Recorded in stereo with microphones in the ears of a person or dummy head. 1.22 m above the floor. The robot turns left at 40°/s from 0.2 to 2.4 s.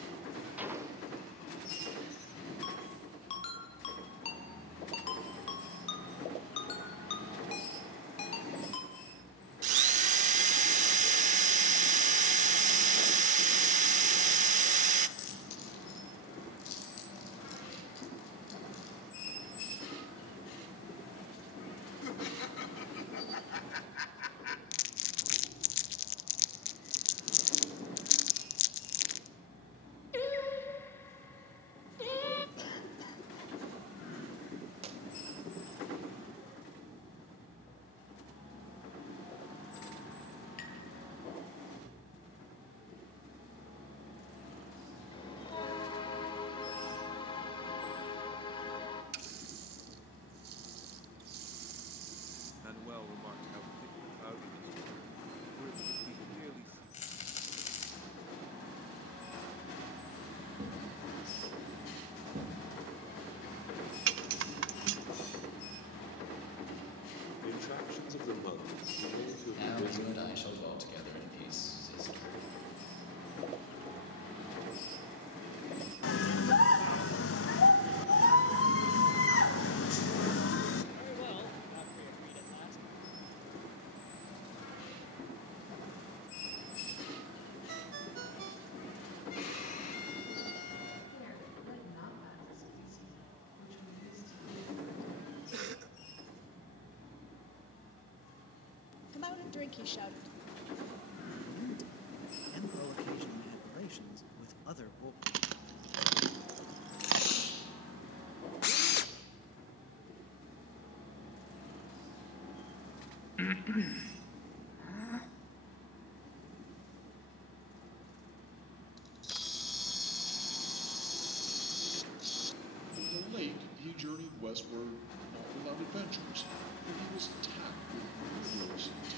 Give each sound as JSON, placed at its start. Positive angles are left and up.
{"t": 0.6, "sound": "a gunshot", "side_deg": -5, "distance_m": 0.6}
{"t": 2.6, "sound": "a ringtone", "side_deg": 40, "distance_m": 6.0}
{"t": 9.6, "sound": "a drill", "side_deg": -40, "distance_m": 0.9}
{"t": 15.2, "sound": "chewing", "side_deg": 85, "distance_m": 7.0}
{"t": 22.0, "sound": "laughter", "side_deg": 75, "distance_m": 2.0}
{"t": 24.7, "sound": "crumpling", "side_deg": 65, "distance_m": 0.6}
{"t": 30.1, "sound": "singing", "side_deg": 15, "distance_m": 0.8}
{"t": 32.6, "sound": "a cough", "side_deg": 30, "distance_m": 2.5}
{"t": 34.8, "sound": "a gunshot", "side_deg": -30, "distance_m": 1.1}
{"t": 40.6, "sound": "tapping", "side_deg": 50, "distance_m": 7.5}
{"t": 45.1, "sound": "a bell", "side_deg": 20, "distance_m": 2.5}
{"t": 49.1, "sound": "a running tap", "side_deg": -60, "distance_m": 1.9}
{"t": 52.6, "sound": "a man speaking", "side_deg": -10, "distance_m": 0.6}
{"t": 56.9, "sound": "a rattle", "side_deg": 30, "distance_m": 3.5}
{"t": 60.6, "sound": "a thud", "side_deg": -45, "distance_m": 9.5}
{"t": 64.1, "sound": "a rattle", "side_deg": -60, "distance_m": 0.5}
{"t": 67.4, "sound": "a man speaking", "side_deg": 55, "distance_m": 2.5}
{"t": 69.6, "sound": "a man speaking", "side_deg": 60, "distance_m": 8.5}
{"t": 76.0, "sound": "a scream", "side_deg": 70, "distance_m": 1.4}
{"t": 80.9, "sound": "a man speaking", "side_deg": 35, "distance_m": 0.8}
{"t": 87.7, "sound": "a ringtone", "side_deg": -65, "distance_m": 0.8}
{"t": 89.3, "sound": "a violin", "side_deg": 40, "distance_m": 2.5}
{"t": 91.1, "sound": "a woman speaking", "side_deg": 75, "distance_m": 8.5}
{"t": 95.5, "sound": "a cough", "side_deg": -65, "distance_m": 1.2}
{"t": 99.1, "sound": "a woman speaking", "side_deg": 35, "distance_m": 1.6}
{"t": 101.4, "sound": "a man speaking", "side_deg": 80, "distance_m": 1.1}
{"t": 105.2, "sound": "chewing", "side_deg": -65, "distance_m": 0.8}
{"t": 107.0, "sound": "tape being pulled", "side_deg": 55, "distance_m": 4.0}
{"t": 108.6, "sound": "a drill", "side_deg": 55, "distance_m": 0.9}
{"t": 113.4, "sound": "breathing", "side_deg": 5, "distance_m": 1.4}
{"t": 119.0, "sound": "a camera shutter", "side_deg": 0, "distance_m": 0.5}
{"t": 123.0, "sound": "a man speaking", "side_deg": -35, "distance_m": 3.0}